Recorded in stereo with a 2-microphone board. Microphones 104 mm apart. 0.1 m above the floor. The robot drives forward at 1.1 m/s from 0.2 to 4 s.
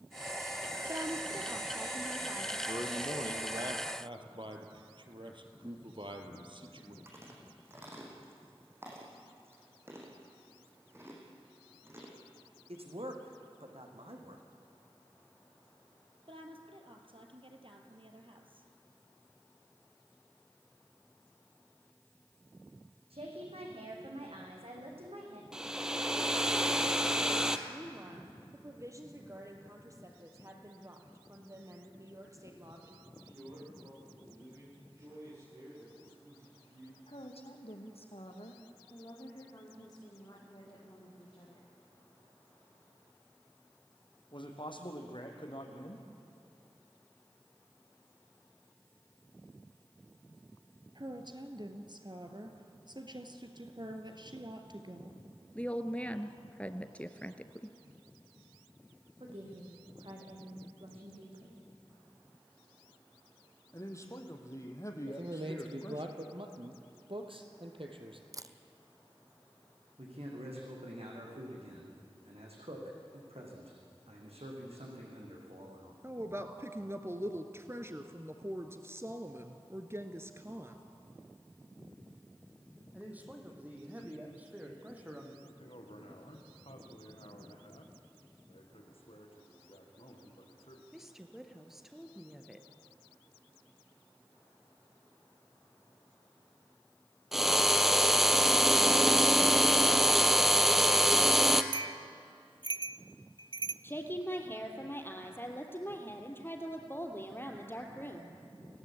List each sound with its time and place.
0.9 s a woman speaking: 30° right (ahead or behind), 1.7 m; by 2.6 s 15° right (ahead or behind), 3 m
2.7 s a man speaking: 40° right (ahead or behind), 3.5 m; by 7.0 s 55° right (ahead or behind), 2.5 m
7.0 s chewing: 25° right (ahead or behind), 5 m
12.7 s a man speaking: 75° right (ahead or behind), 4 m
16.3 s a woman speaking: 60° right (ahead or behind), 3 m
23.1 s a woman speaking: 70° right (ahead or behind), 6 m
25.5 s a hair dryer: 5° right (ahead or behind), 1.3 m
27.7 s a woman speaking: 30° right (ahead or behind), 3.5 m
33.1 s a man speaking: 35° right (ahead or behind), 9.5 m
37.1 s a woman speaking: 70° left (ahead or behind), 4 m
38.9 s a woman speaking: 40° left (ahead or behind), 5 m
44.3 s a man speaking: 50° left (ahead or behind), 4 m
51.0 s a woman speaking: 45° right (ahead or behind), 2.5 m
55.5 s a woman speaking: 15° left (ahead or behind), 1.4 m
59.2 s a woman speaking: 60° right (ahead or behind), 6.5 m
63.7 s a man speaking: 30° left (ahead or behind), 3 m
65.0 s a man speaking: 60° right (ahead or behind), 3 m
68.3 s a camera shutter: 35° right (ahead or behind), 1.0 m
70.0 s a man speaking: 75° right (ahead or behind), 5.5 m
76.0 s a woman speaking: 25° right (ahead or behind), 1.4 m
82.9 s a man speaking: 15° right (ahead or behind), 4 m
85.4 s a man speaking: 65° left (ahead or behind), 5.5 m
90.9 s a woman speaking: 5° right (ahead or behind), 2 m
97.3 s a drill: centre (ahead or behind), 1.2 m
101.7 s a bell: 50° right (ahead or behind), 0.6 m
103.8 s a woman speaking: 20° left (ahead or behind), 3 m